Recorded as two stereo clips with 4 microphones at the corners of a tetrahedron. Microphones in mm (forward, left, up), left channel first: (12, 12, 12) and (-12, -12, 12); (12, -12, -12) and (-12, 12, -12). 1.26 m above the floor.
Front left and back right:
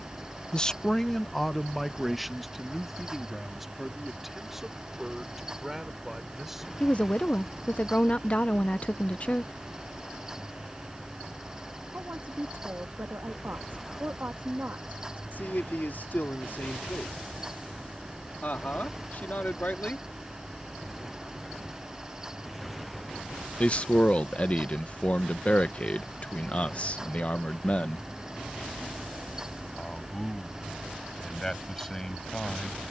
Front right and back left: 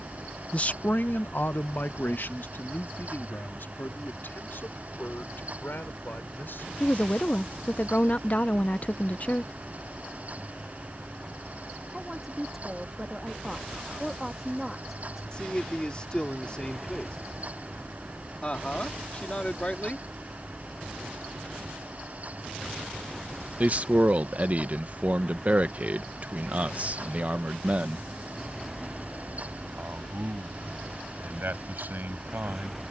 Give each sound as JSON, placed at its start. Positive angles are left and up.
{"t": 0.5, "sound": "a man speaking", "azimuth_deg": -10}
{"t": 6.8, "sound": "a woman speaking", "azimuth_deg": -5}
{"t": 11.9, "sound": "a woman speaking", "azimuth_deg": -145}
{"t": 15.3, "sound": "a man speaking", "azimuth_deg": 15}
{"t": 18.4, "sound": "a woman speaking", "azimuth_deg": 10}
{"t": 23.6, "sound": "a man speaking", "azimuth_deg": 90}
{"t": 29.8, "sound": "a man speaking", "azimuth_deg": 120}